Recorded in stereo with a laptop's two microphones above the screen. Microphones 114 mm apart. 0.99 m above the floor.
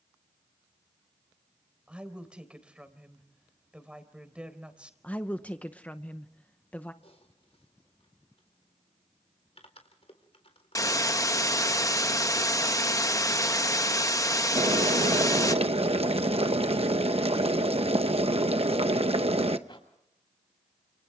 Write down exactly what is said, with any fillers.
I will take it from him. The viper dare not... I will take it from him. The viper...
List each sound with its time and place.
1.9 s a woman speaking: 10° right (ahead or behind), 4 m
5.0 s a woman speaking: 15° left (ahead or behind), 0.8 m
7.0 s typing on a keyboard: 60° left (ahead or behind), 4 m
10.8 s a hiss: 30° left (ahead or behind), 0.6 m
14.6 s boiling: 60° right (ahead or behind), 1.0 m
19.7 s a zipper: 45° left (ahead or behind), 7 m